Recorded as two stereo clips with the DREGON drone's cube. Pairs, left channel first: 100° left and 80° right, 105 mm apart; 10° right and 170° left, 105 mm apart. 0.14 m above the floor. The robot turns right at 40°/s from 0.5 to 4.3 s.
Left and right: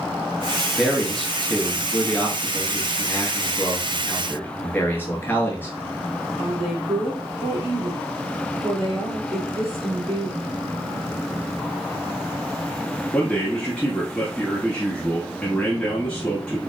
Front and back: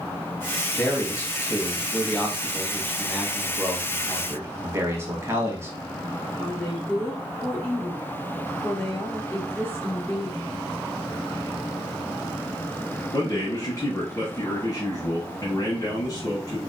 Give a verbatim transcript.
varies too. What are the obstacles to national growth encountered in various localities? Are they good or evil? For they all exist indeed. One day, Mister T-Rex left the earth as usual and ran down the slope to the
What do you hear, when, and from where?
0.8 s a man speaking: straight ahead, 1.1 m; by 5.7 s 140° left, 1.1 m
6.4 s a woman speaking: 75° right, 2.5 m
13.1 s a man speaking: 25° left, 1.3 m